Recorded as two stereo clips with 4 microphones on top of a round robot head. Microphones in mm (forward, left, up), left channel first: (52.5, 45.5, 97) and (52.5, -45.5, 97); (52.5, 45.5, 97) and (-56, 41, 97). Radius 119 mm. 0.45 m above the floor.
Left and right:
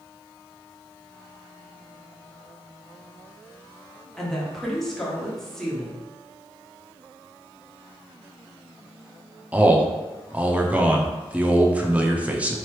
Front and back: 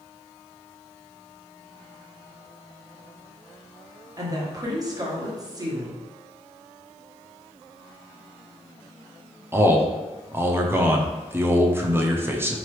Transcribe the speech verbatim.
And that pretty scarlet ceiling. All, all are gone, the old familiar faces.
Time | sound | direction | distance
4.2 | a woman speaking | 175° left | 1.3 m
9.5 | a man speaking | 145° right | 0.7 m